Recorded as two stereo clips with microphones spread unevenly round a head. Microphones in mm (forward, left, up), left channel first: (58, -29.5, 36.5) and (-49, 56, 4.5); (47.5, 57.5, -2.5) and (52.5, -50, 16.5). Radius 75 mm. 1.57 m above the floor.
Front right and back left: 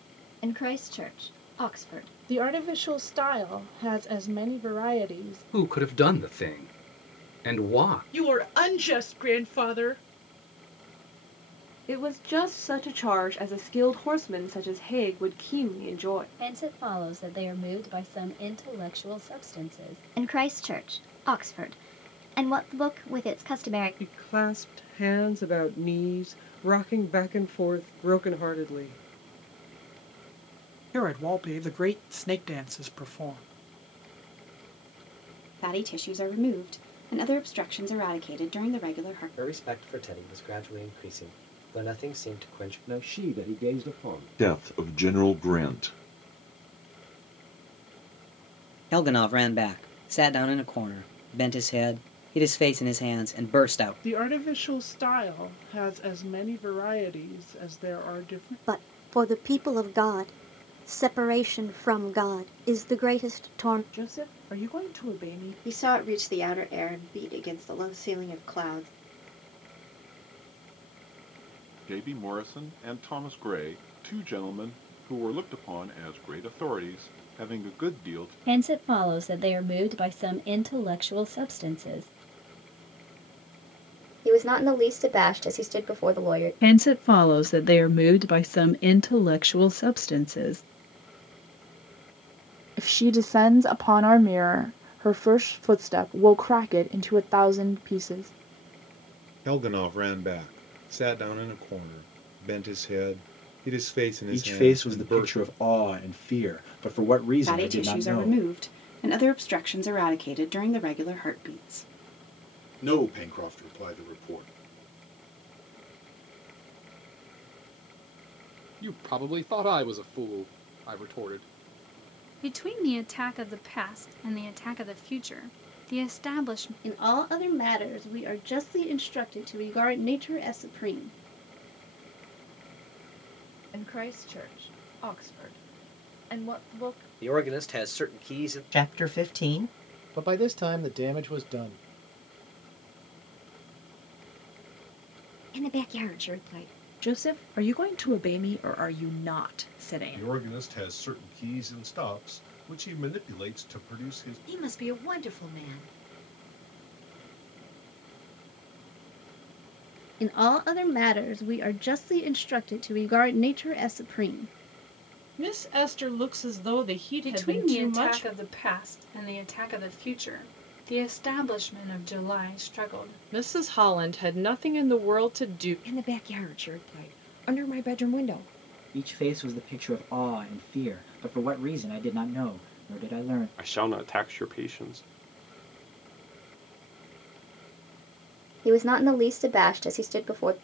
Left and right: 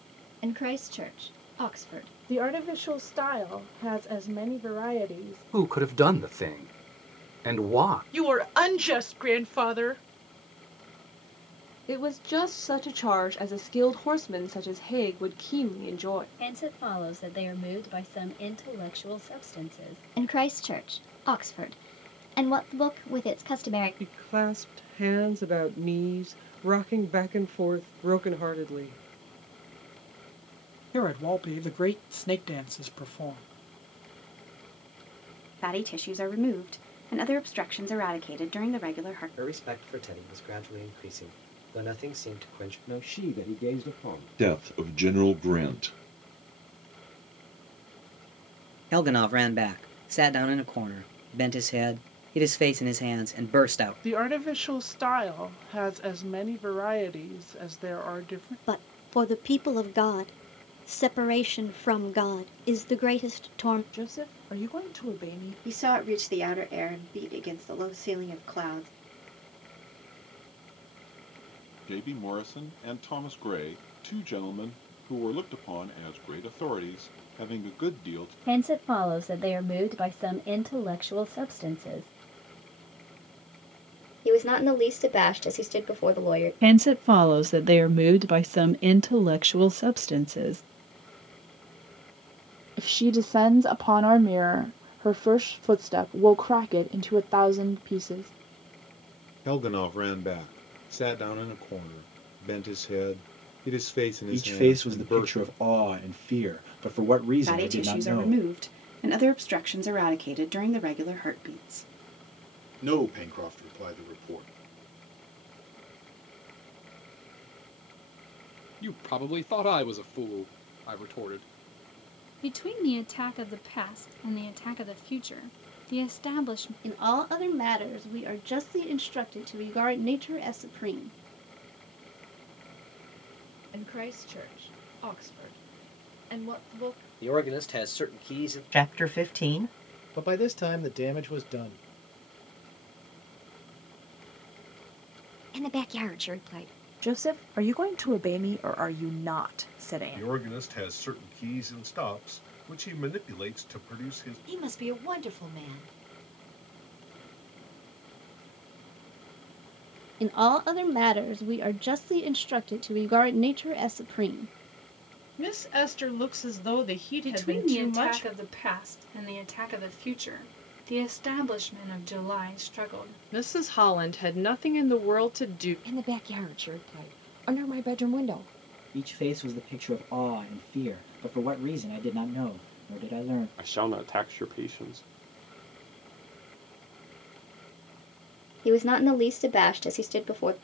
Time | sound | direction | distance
0.4 | a woman speaking | 95° right | 1.6 m
2.3 | a woman speaking | 165° right | 0.6 m
5.5 | a man speaking | 25° right | 1.1 m
8.1 | a woman speaking | 10° right | 1.3 m
11.9 | a woman speaking | 35° left | 1.2 m
16.4 | a woman speaking | 75° left | 1.3 m
20.2 | a woman speaking | 50° left | 0.8 m
24.0 | a woman speaking | 80° right | 0.7 m
30.9 | a man speaking | 50° left | 1.1 m
35.6 | a woman speaking | 20° left | 1.2 m
39.4 | a man speaking | 95° right | 2 m
42.9 | a man speaking | 95° left | 1.0 m
44.4 | a man speaking | 110° right | 0.9 m
48.9 | a man speaking | 95° right | 0.6 m
54.0 | a woman speaking | straight ahead | 1.1 m
58.7 | a woman speaking | 75° left | 0.6 m
63.9 | a woman speaking | 35° left | 1.1 m
65.7 | a woman speaking | 100° right | 1.8 m
71.9 | a man speaking | 60° left | 0.9 m
78.5 | a woman speaking | 165° right | 0.7 m
84.2 | a woman speaking | 75° left | 1.2 m
86.6 | a woman speaking | 70° right | 0.6 m
92.8 | a woman speaking | 145° right | 0.5 m
99.5 | a man speaking | 110° left | 0.6 m
104.3 | a man speaking | 85° right | 1.3 m
107.5 | a woman speaking | 90° right | 1.7 m
112.8 | a man speaking | 90° right | 1.7 m
118.8 | a man speaking | 75° left | 0.6 m
122.4 | a woman speaking | 55° left | 0.7 m
126.8 | a woman speaking | 80° right | 1.4 m
133.7 | a woman speaking | 110° right | 2.0 m
137.2 | a man speaking | 50° left | 1.3 m
138.7 | a man speaking | 20° left | 1.8 m
140.2 | a man speaking | 90° left | 0.8 m
145.5 | a woman speaking | straight ahead | 0.8 m
147.0 | a woman speaking | 20° right | 0.9 m
150.2 | a man speaking | 20° left | 1.8 m
154.5 | a woman speaking | 60° right | 1.4 m
160.2 | a woman speaking | 60° right | 0.7 m
165.4 | a woman speaking | 90° left | 1.1 m
167.2 | a woman speaking | 95° right | 2 m
173.3 | a woman speaking | 90° left | 0.6 m
175.8 | a woman speaking | 55° right | 0.8 m
178.9 | a man speaking | 135° right | 1.5 m
183.6 | a man speaking | 120° right | 0.7 m
188.7 | a woman speaking | 70° left | 1.0 m